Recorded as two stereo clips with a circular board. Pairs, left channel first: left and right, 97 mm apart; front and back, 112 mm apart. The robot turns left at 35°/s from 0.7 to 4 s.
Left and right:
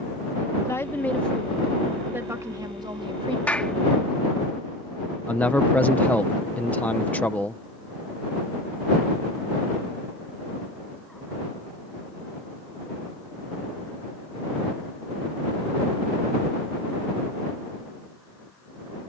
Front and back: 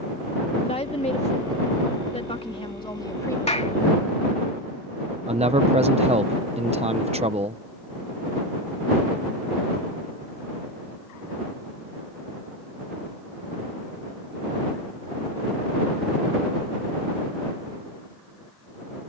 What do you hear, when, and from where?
0.6 s a woman speaking: 30° left; by 3.4 s 65° right
3.5 s a clap: 15° left; by 3.8 s 5° left
5.3 s a man speaking: 160° left